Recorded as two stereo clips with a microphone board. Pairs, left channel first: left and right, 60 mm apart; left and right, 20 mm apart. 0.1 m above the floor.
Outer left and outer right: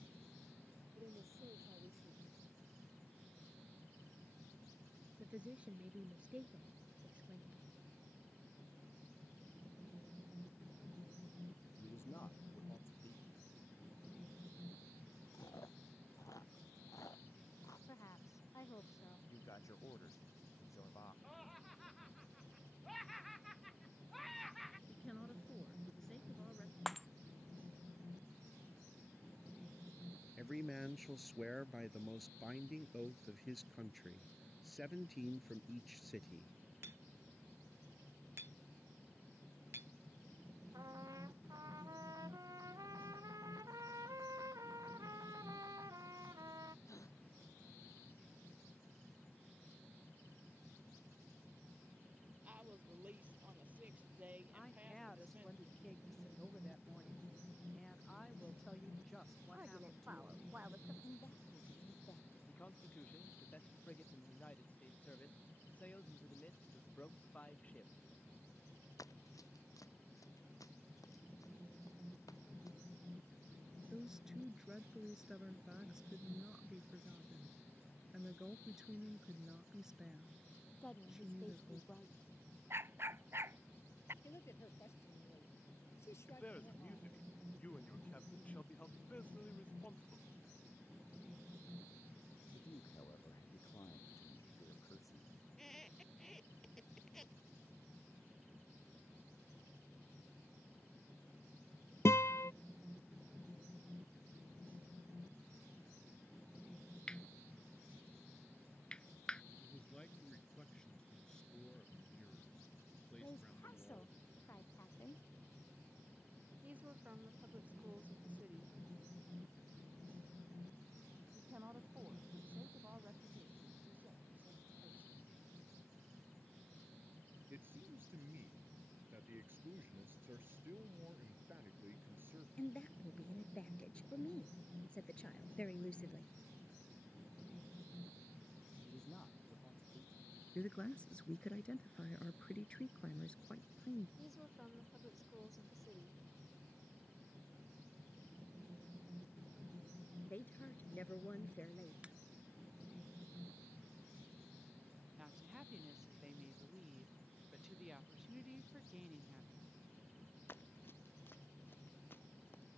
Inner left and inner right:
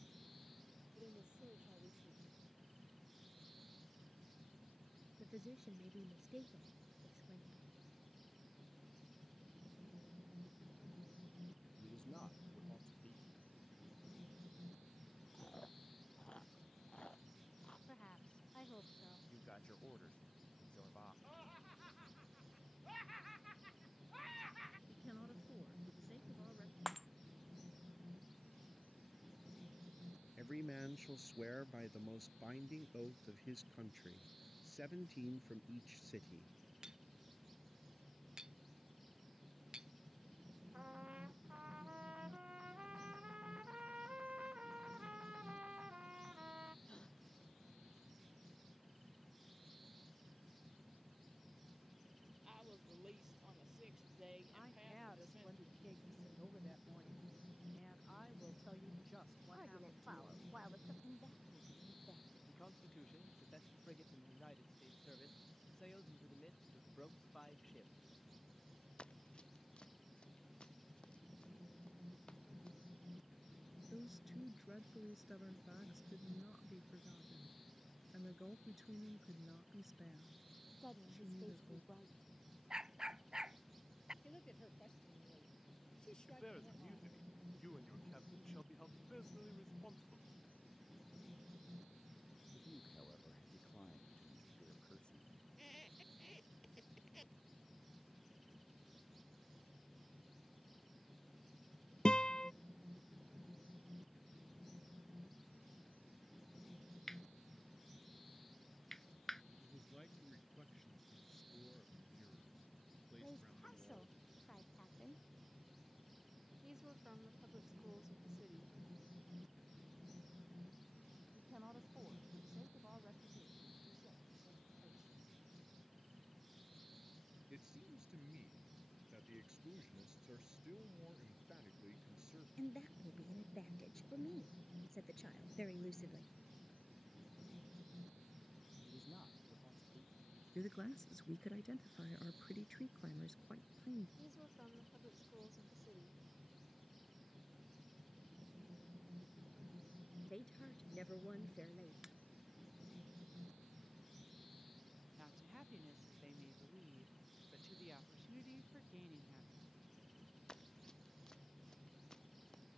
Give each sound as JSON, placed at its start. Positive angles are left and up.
{"t": 0.9, "sound": "a woman speaking", "side_deg": -65}
{"t": 5.2, "sound": "a woman speaking", "side_deg": -20}
{"t": 11.8, "sound": "a man speaking", "side_deg": 45}
{"t": 15.3, "sound": "chewing", "side_deg": 75}
{"t": 17.9, "sound": "a woman speaking", "side_deg": 65}
{"t": 19.3, "sound": "a man speaking", "side_deg": 75}
{"t": 21.2, "sound": "laughter", "side_deg": 0}
{"t": 24.9, "sound": "a woman speaking", "side_deg": 10}
{"t": 26.9, "sound": "breaking glass", "side_deg": 0}
{"t": 30.4, "sound": "a man speaking", "side_deg": 0}
{"t": 36.8, "sound": "a clink", "side_deg": -50}
{"t": 40.7, "sound": "a trumpet", "side_deg": -85}
{"t": 46.9, "sound": "a gasp", "side_deg": 70}
{"t": 52.5, "sound": "a woman speaking", "side_deg": -30}
{"t": 54.5, "sound": "a woman speaking", "side_deg": 5}
{"t": 59.5, "sound": "a woman speaking", "side_deg": -25}
{"t": 61.0, "sound": "a woman speaking", "side_deg": 50}
{"t": 62.5, "sound": "a man speaking", "side_deg": 25}
{"t": 69.0, "sound": "running footsteps", "side_deg": 85}
{"t": 73.9, "sound": "a woman speaking", "side_deg": -10}
{"t": 80.8, "sound": "a woman speaking", "side_deg": 15}
{"t": 82.7, "sound": "a dog barking", "side_deg": -50}
{"t": 84.2, "sound": "a woman speaking", "side_deg": 55}
{"t": 86.3, "sound": "a man speaking", "side_deg": 25}
{"t": 92.5, "sound": "a man speaking", "side_deg": 75}
{"t": 95.5, "sound": "a squeak", "side_deg": 5}
{"t": 102.0, "sound": "a guitar", "side_deg": 60}
{"t": 107.1, "sound": "cutlery clinking", "side_deg": 20}
{"t": 109.6, "sound": "a man speaking", "side_deg": 15}
{"t": 113.2, "sound": "a woman speaking", "side_deg": 50}
{"t": 116.6, "sound": "a woman speaking", "side_deg": -30}
{"t": 121.3, "sound": "a woman speaking", "side_deg": -30}
{"t": 127.5, "sound": "a man speaking", "side_deg": -40}
{"t": 132.6, "sound": "a woman speaking", "side_deg": 20}
{"t": 138.8, "sound": "a man speaking", "side_deg": 15}
{"t": 140.6, "sound": "a woman speaking", "side_deg": 20}
{"t": 144.2, "sound": "a woman speaking", "side_deg": 5}
{"t": 150.3, "sound": "a woman speaking", "side_deg": 35}
{"t": 152.0, "sound": "a ringtone", "side_deg": -20}
{"t": 155.2, "sound": "a woman speaking", "side_deg": -10}
{"t": 160.5, "sound": "running footsteps", "side_deg": 40}